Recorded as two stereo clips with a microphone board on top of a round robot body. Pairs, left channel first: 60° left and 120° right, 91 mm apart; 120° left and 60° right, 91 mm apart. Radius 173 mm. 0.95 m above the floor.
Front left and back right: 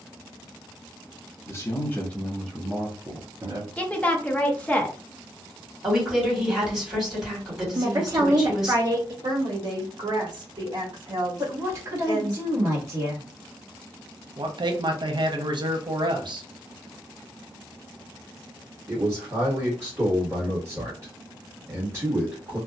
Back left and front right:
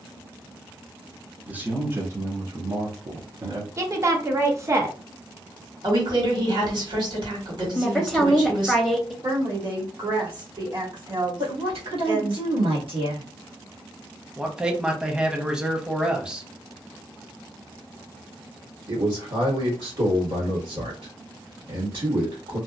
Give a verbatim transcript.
This young gentleman was remarkable and... Give me back the right set. A week later, he had his first attack of the disease. Never tell me that was... Friday... Firmly, they grasped the axe held. But what could I do, my dear? What fate might they have in reserve for us? It was highly extolled by Mozart, and to it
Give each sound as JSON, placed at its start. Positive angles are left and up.
{"t": 1.4, "sound": "a man speaking", "azimuth_deg": 10, "distance_m": 1.1}
{"t": 3.8, "sound": "a woman speaking", "azimuth_deg": -10, "distance_m": 0.9}
{"t": 5.8, "sound": "a woman speaking", "azimuth_deg": -40, "distance_m": 1.8}
{"t": 7.8, "sound": "a woman speaking", "azimuth_deg": -150, "distance_m": 0.9}
{"t": 9.2, "sound": "a woman speaking", "azimuth_deg": -90, "distance_m": 1.4}
{"t": 11.4, "sound": "a woman speaking", "azimuth_deg": -65, "distance_m": 1.5}
{"t": 14.4, "sound": "a man speaking", "azimuth_deg": -140, "distance_m": 0.8}
{"t": 18.9, "sound": "a man speaking", "azimuth_deg": -55, "distance_m": 1.4}